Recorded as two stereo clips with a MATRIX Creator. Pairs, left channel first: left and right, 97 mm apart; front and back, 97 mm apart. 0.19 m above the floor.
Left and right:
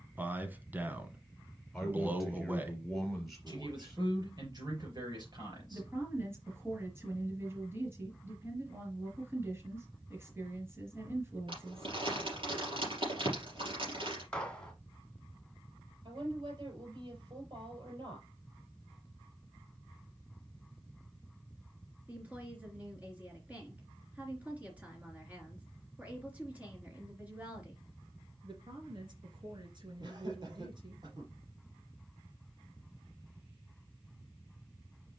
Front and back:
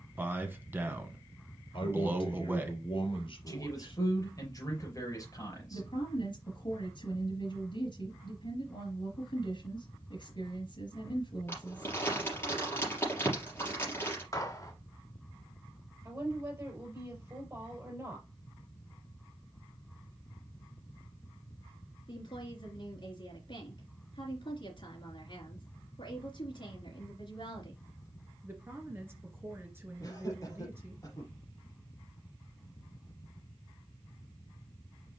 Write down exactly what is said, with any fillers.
Five down. I blow away. The woman's voice. To give us food and drink of various kinds. The prominence accorded to an individual deity depended on local conditions, experiences, and influences. I wonder whether it will be a full ball or not. The employees of the New Asiatic Bank, having plenty of time on their hands, were able to retain their individuality. The prominence accorded to an individual deity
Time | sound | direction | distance
0.2 | a man speaking | 135° right | 1.1 m
1.7 | a man speaking | straight ahead | 3 m
3.5 | a man speaking | 50° right | 4.5 m
5.7 | a woman speaking | 25° right | 3.5 m
11.5 | crumpling | 65° right | 4 m
14.3 | a gunshot | 15° left | 1.7 m
16.1 | a woman speaking | 120° right | 4 m
22.1 | a woman speaking | 20° right | 3 m
28.4 | a woman speaking | 115° right | 2.5 m
30.0 | laughter | 50° right | 4 m